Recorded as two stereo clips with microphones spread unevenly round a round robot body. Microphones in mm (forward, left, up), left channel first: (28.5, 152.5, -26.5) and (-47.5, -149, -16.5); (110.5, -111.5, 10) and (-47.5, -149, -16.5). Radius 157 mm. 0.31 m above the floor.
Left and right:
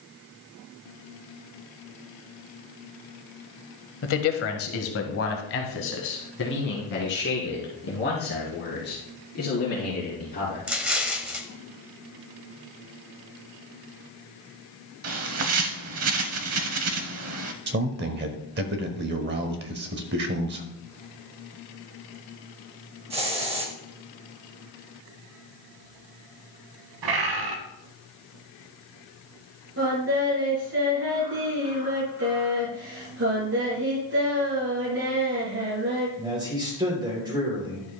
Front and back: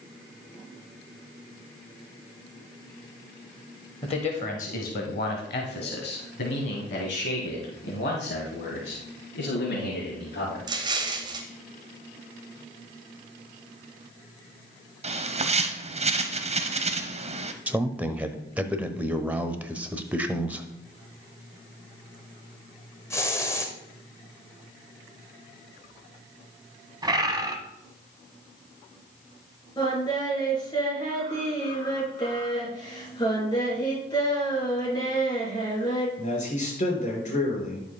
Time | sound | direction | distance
4.0 | a man speaking | 75° left | 1.1 m
10.7 | an explosion | 170° left | 0.7 m
15.0 | a bird | 140° right | 1.0 m
17.7 | a man speaking | 115° right | 1.0 m
23.1 | a hiss | 60° right | 1.4 m
27.0 | a bird | 105° right | 1.7 m
29.8 | singing | 50° right | 5 m
36.2 | a man speaking | 25° right | 5 m